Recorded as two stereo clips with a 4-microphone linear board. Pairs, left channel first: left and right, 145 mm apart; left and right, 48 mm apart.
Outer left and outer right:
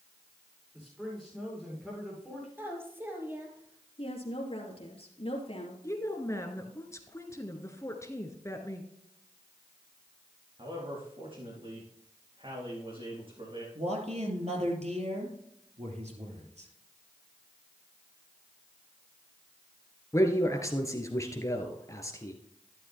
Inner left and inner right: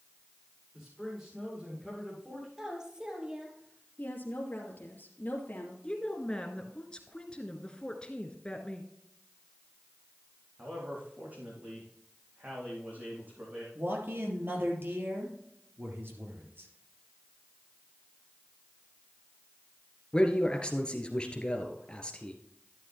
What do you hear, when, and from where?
0.7 s a man speaking: 10° right (ahead or behind), 6.5 m
2.6 s a woman speaking: 15° right (ahead or behind), 2.5 m
4.0 s a woman speaking: 45° left (ahead or behind), 2.5 m
5.8 s a woman speaking: 20° left (ahead or behind), 1.3 m
10.6 s a man speaking: 40° right (ahead or behind), 5 m
13.8 s a man speaking: 55° right (ahead or behind), 3 m
20.1 s a man speaking: 20° left (ahead or behind), 1.7 m